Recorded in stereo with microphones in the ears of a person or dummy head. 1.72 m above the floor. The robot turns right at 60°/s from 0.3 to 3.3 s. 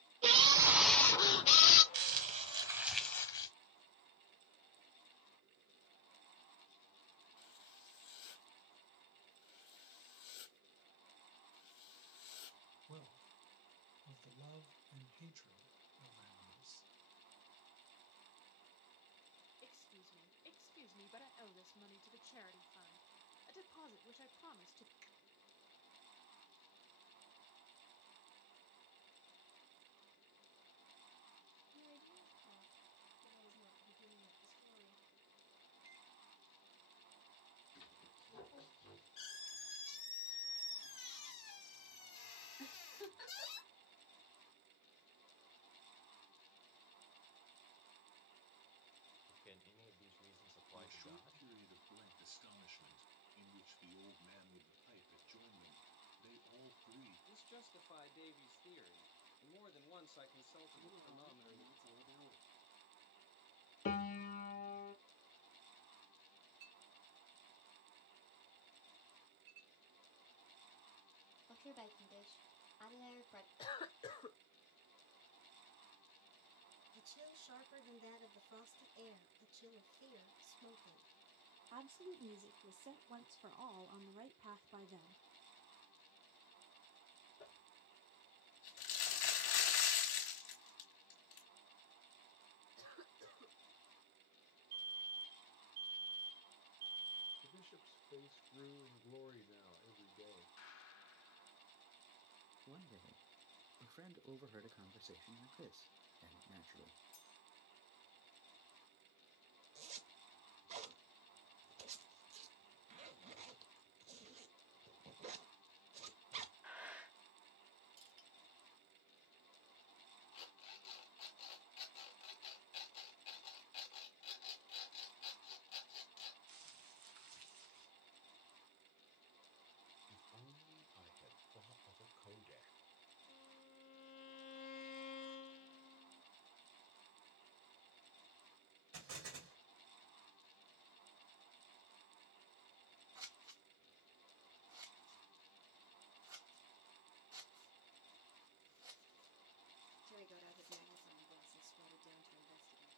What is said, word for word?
Well, with the love and hatred around us. Excuse me, excuse me, but I owe this money to the charity fund. A deposit which I promised to... The idea thought that I was not the beginning of the story. Can any of these reasons apply to God? A short period of blank astonishment, in which the old man with the pipe had joined them, they all three... This justified Davy's theory. And more than once I consulted the chronometer. Off your bacon dish. Add an air bread. The chill sharper than that of the frosty air, the chill of fear, smoking. Absolute music was set once for all on the right path by them. The bishop's face grew in glory now every day. One day, a friend overheard a conversation like this, and naturally. If only I had thought of a Kodak. Jerry got out his magnifying glass and squatted down to investigate.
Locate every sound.
0.2 s a scream: 35° right, 0.6 m; by 1.8 s 55° left, 0.6 m
1.9 s crumpling: 60° right, 1.0 m; by 3.5 s 20° left, 1.0 m
7.4 s writing: 60° left (ahead or behind), 0.8 m
12.9 s a man speaking: 80° right, 1.5 m
19.6 s a woman speaking: 15° left (ahead or behind), 0.5 m
25.0 s a finger snap: 80° right, 3 m
31.7 s a woman speaking: 55° right (ahead or behind), 2 m
35.9 s a microwave: 15° right (ahead or behind), 0.6 m
37.8 s a squeak: 30° left (ahead or behind), 1.6 m
42.6 s a giggle: centre (ahead or behind), 1.8 m
49.3 s a man speaking: 5° left (ahead or behind), 0.7 m
50.7 s a man speaking: 65° right (ahead or behind), 3 m
57.3 s a man speaking: 30° left (ahead or behind), 0.8 m
60.7 s a woman speaking: 85° right, 3.5 m
63.9 s a piano: 45° left (ahead or behind), 0.6 m
66.6 s a clink: 65° right (ahead or behind), 3 m
71.5 s a woman speaking: 10° left (ahead or behind), 1.1 m
73.6 s a cough: 25° left (ahead or behind), 0.6 m
76.9 s a woman speaking: 90° right, 1.4 m
81.7 s a woman speaking: 25° right (ahead or behind), 0.6 m
87.4 s crumpling: 50° left (ahead or behind), 1.9 m
92.8 s a cough: 80° right, 3 m
94.7 s a fire alarm: 80° right, 2.5 m
97.4 s a man speaking: 30° left (ahead or behind), 0.6 m
100.6 s a gunshot: 75° left (ahead or behind), 1.3 m
102.7 s a man speaking: 20° right (ahead or behind), 0.6 m
107.1 s cutlery clinking: 40° left (ahead or behind), 1.4 m
109.8 s a zipper: 35° right (ahead or behind), 0.6 m
116.6 s breathing: 10° right (ahead or behind), 0.7 m
118.0 s crushing: 65° right (ahead or behind), 2.5 m
120.3 s an alarm clock: 35° left (ahead or behind), 1.0 m
126.5 s crumpling: 50° right (ahead or behind), 0.8 m
130.1 s a man speaking: 5° right (ahead or behind), 0.9 m
133.3 s a violin: 40° left (ahead or behind), 0.6 m
138.9 s an explosion: 75° right (ahead or behind), 3.5 m
143.2 s scissors: 20° right (ahead or behind), 0.8 m
150.1 s a woman speaking: 70° right (ahead or behind), 3.5 m